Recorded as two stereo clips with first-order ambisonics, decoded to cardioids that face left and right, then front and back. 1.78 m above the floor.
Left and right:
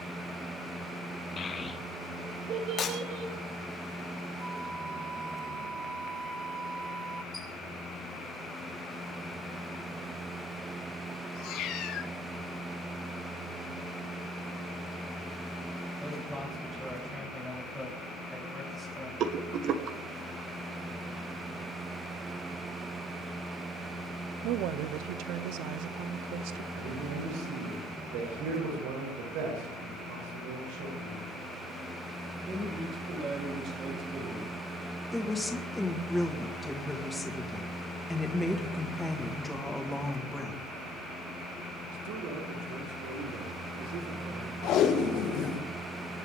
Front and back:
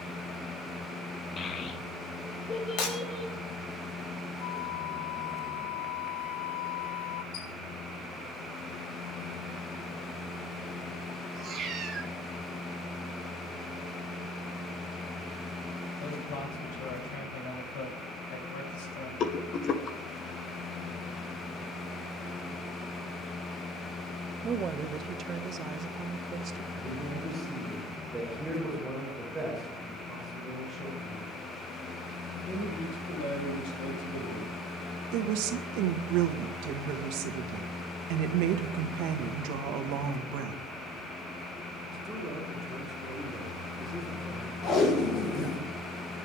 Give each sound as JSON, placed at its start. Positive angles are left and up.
{"t": 1.4, "sound": "a child speaking", "azimuth_deg": 45, "distance_m": 1.2}
{"t": 2.8, "sound": "breaking glass", "azimuth_deg": 25, "distance_m": 5.5}
{"t": 4.4, "sound": "a flute", "azimuth_deg": -10, "distance_m": 1.6}
{"t": 7.3, "sound": "a squeak", "azimuth_deg": 5, "distance_m": 6.0}
{"t": 11.3, "sound": "a cat meowing", "azimuth_deg": 120, "distance_m": 3.5}
{"t": 16.0, "sound": "a man speaking", "azimuth_deg": -5, "distance_m": 7.0}
{"t": 19.2, "sound": "a rattle", "azimuth_deg": -50, "distance_m": 1.4}
{"t": 24.4, "sound": "a woman speaking", "azimuth_deg": -115, "distance_m": 0.9}
{"t": 26.7, "sound": "a man speaking", "azimuth_deg": -85, "distance_m": 8.5}
{"t": 32.5, "sound": "a man speaking", "azimuth_deg": -35, "distance_m": 5.0}
{"t": 35.1, "sound": "a woman speaking", "azimuth_deg": 175, "distance_m": 1.8}
{"t": 41.9, "sound": "a man speaking", "azimuth_deg": -85, "distance_m": 4.0}
{"t": 44.6, "sound": "tape being pulled", "azimuth_deg": 55, "distance_m": 4.0}